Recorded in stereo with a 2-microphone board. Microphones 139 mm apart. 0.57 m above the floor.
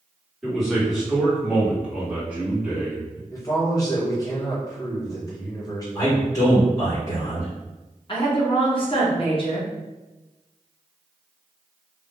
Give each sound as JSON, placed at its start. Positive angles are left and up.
{"t": 0.4, "sound": "a man speaking", "side_deg": 0, "distance_m": 1.8}
{"t": 3.3, "sound": "a man speaking", "side_deg": 25, "distance_m": 0.9}
{"t": 6.0, "sound": "a man speaking", "side_deg": 30, "distance_m": 1.8}
{"t": 8.1, "sound": "a woman speaking", "side_deg": 40, "distance_m": 0.7}